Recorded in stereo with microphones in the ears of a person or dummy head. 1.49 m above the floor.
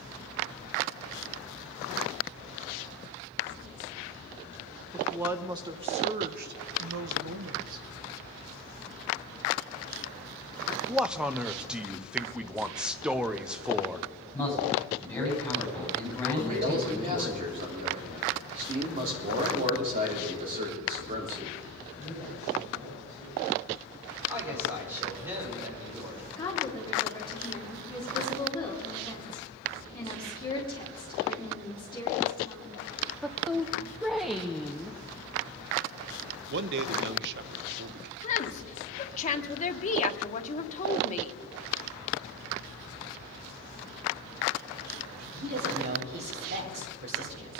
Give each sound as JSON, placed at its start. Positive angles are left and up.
{"t": 4.9, "sound": "a woman speaking", "side_deg": -5, "distance_m": 1.4}
{"t": 10.9, "sound": "a man speaking", "side_deg": -5, "distance_m": 0.8}
{"t": 14.3, "sound": "a man speaking", "side_deg": 15, "distance_m": 9.5}
{"t": 16.3, "sound": "a man speaking", "side_deg": -40, "distance_m": 4.0}
{"t": 21.9, "sound": "a man speaking", "side_deg": 5, "distance_m": 9.0}
{"t": 24.3, "sound": "a woman speaking", "side_deg": -10, "distance_m": 6.0}
{"t": 26.4, "sound": "a woman speaking", "side_deg": 20, "distance_m": 4.5}
{"t": 33.2, "sound": "a woman speaking", "side_deg": 0, "distance_m": 0.8}
{"t": 36.5, "sound": "a man speaking", "side_deg": -60, "distance_m": 0.8}
{"t": 38.2, "sound": "a woman speaking", "side_deg": 40, "distance_m": 1.3}
{"t": 45.2, "sound": "a woman speaking", "side_deg": -55, "distance_m": 4.5}